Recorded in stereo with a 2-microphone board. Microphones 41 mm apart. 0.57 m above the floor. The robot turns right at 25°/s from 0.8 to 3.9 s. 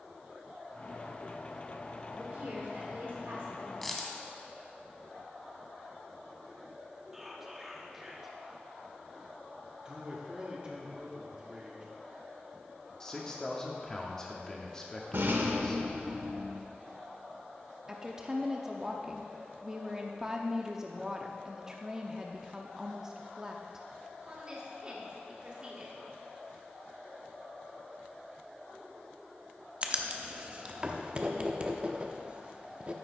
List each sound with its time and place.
2.1 s a woman speaking: 130° right, 1.8 m; by 3.7 s 90° right, 1.8 m
3.8 s a dropped coin: 5° left (ahead or behind), 1.0 m
7.1 s whispering: 10° right (ahead or behind), 0.9 m
9.8 s a man speaking: 20° right (ahead or behind), 1.5 m
13.0 s a man speaking: 15° left (ahead or behind), 1.2 m
15.1 s a rattle: 65° right (ahead or behind), 0.9 m
17.9 s a woman speaking: 15° right (ahead or behind), 0.6 m
24.1 s a woman speaking: 25° right (ahead or behind), 1.7 m
29.8 s writing: 30° right (ahead or behind), 0.6 m